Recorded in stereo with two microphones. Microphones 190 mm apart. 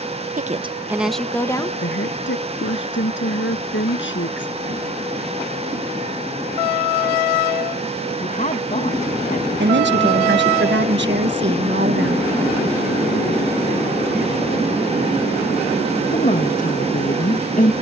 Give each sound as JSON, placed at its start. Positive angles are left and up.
{"t": 0.4, "sound": "a woman speaking", "side_deg": -45}
{"t": 1.8, "sound": "a woman speaking", "side_deg": 80}
{"t": 8.2, "sound": "a woman speaking", "side_deg": 40}
{"t": 9.6, "sound": "a woman speaking", "side_deg": -70}
{"t": 16.1, "sound": "a woman speaking", "side_deg": 45}